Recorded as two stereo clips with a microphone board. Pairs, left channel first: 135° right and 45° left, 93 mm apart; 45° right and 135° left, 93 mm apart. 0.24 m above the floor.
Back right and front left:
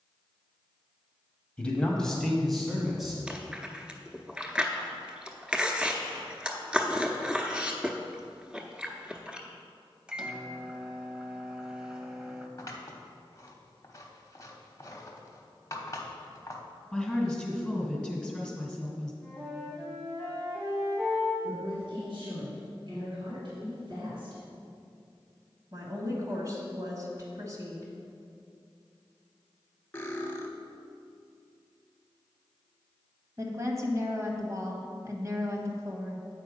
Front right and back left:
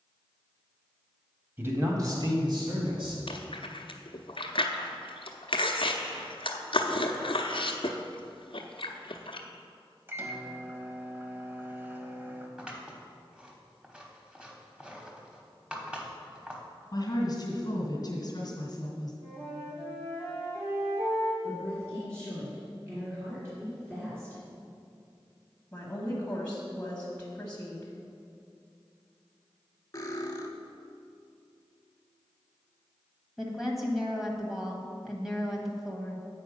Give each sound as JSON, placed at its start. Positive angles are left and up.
{"t": 1.6, "sound": "a man speaking", "azimuth_deg": 160, "distance_m": 1.2}
{"t": 3.3, "sound": "chewing", "azimuth_deg": -35, "distance_m": 0.8}
{"t": 10.1, "sound": "a microwave", "azimuth_deg": 115, "distance_m": 0.7}
{"t": 12.6, "sound": "scissors", "azimuth_deg": -150, "distance_m": 1.0}
{"t": 16.9, "sound": "a woman speaking", "azimuth_deg": -50, "distance_m": 1.9}
{"t": 19.2, "sound": "a flute", "azimuth_deg": 125, "distance_m": 2.5}
{"t": 21.4, "sound": "a woman speaking", "azimuth_deg": 75, "distance_m": 3.0}
{"t": 25.7, "sound": "a woman speaking", "azimuth_deg": 20, "distance_m": 1.1}
{"t": 29.9, "sound": "cutlery clinking", "azimuth_deg": -75, "distance_m": 0.8}
{"t": 33.4, "sound": "a woman speaking", "azimuth_deg": 55, "distance_m": 1.1}